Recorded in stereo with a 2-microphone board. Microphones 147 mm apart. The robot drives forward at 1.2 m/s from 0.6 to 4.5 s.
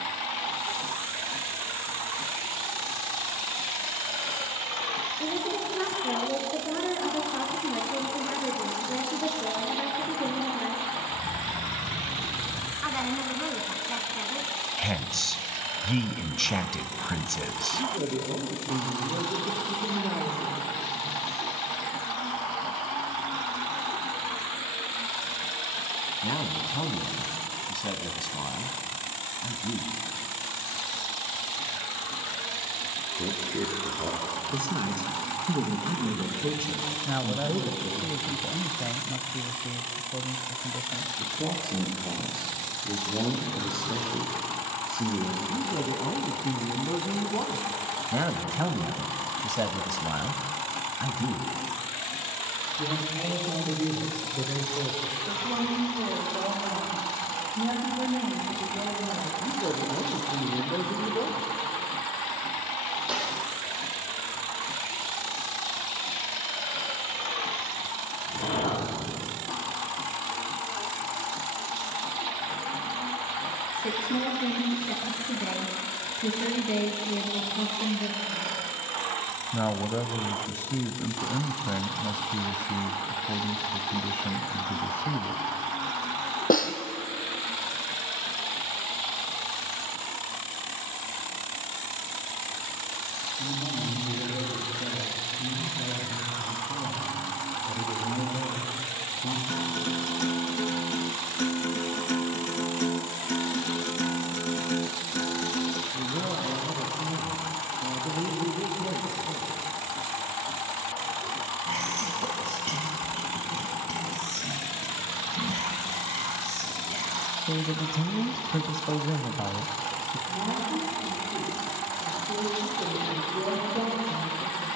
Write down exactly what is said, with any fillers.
Elettrificação e escutar adesso facile mettono sempre ragione, verso le scuole, verso di quindi la tre. Hence, ye enchanted princes. Now I tell you, he said with a smile, I do. This night, he will give me the future. Now, whatever is creation for anything must be received according to the conditions. The proximate cause is one of a special singular. These are the only two windows in the block. Now you tell me of it, he said with a smile. I do. You have qualified the readers for their soul. The twenty words all around. Nothing remains to be very well. These are the only two windows in the block. Six more women shepherds today. For thirty days we will help them with time. Now whatever is received into anything must be received according to the condition of the receiver. And then we were ready to go. Inside the house for a while, but it was no more. I believe we did great still. As it was immediately enslaved throughout the house of Yah. There was a determined, purposeful ring about it. Master and priest, our spiritual faith is your redemption.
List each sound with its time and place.
5.2 s a woman speaking: 10° left (ahead or behind), 4.5 m
11.1 s keys jangling: 5° right (ahead or behind), 5 m
12.8 s a woman speaking: 5° right (ahead or behind), 2 m
14.8 s a woman speaking: centre (ahead or behind), 1.0 m
17.7 s a man speaking: 80° right, 6 m
19.7 s a woman speaking: 25° right (ahead or behind), 7.5 m
26.2 s a man speaking: 35° left (ahead or behind), 1.8 m
33.2 s a man speaking: 35° right (ahead or behind), 3.5 m
34.5 s a man speaking: 40° right (ahead or behind), 2.5 m
37.0 s a man speaking: 10° right (ahead or behind), 0.9 m
41.2 s a man speaking: 5° right (ahead or behind), 4 m
45.5 s a man speaking: 40° left (ahead or behind), 1.9 m
48.1 s a man speaking: 25° right (ahead or behind), 1.3 m
52.8 s a man speaking: 20° right (ahead or behind), 5 m
55.3 s a woman speaking: 40° right (ahead or behind), 7 m
59.4 s a man speaking: 35° left (ahead or behind), 4.5 m
63.1 s a clap: 5° right (ahead or behind), 6.5 m
68.2 s a whoosh: 85° left, 7.5 m
73.7 s a woman speaking: 75° left (ahead or behind), 5 m
79.5 s a man speaking: 15° left (ahead or behind), 0.9 m
86.5 s a snare drum: 80° left, 1.8 m
93.4 s a man speaking: 65° left (ahead or behind), 9 m
99.5 s a guitar: 20° left (ahead or behind), 2.5 m
105.9 s a man speaking: 55° right (ahead or behind), 4 m
111.7 s whispering: 50° right (ahead or behind), 2 m
117.5 s a man speaking: 25° left (ahead or behind), 1.0 m
120.3 s a woman speaking: 40° right (ahead or behind), 8.5 m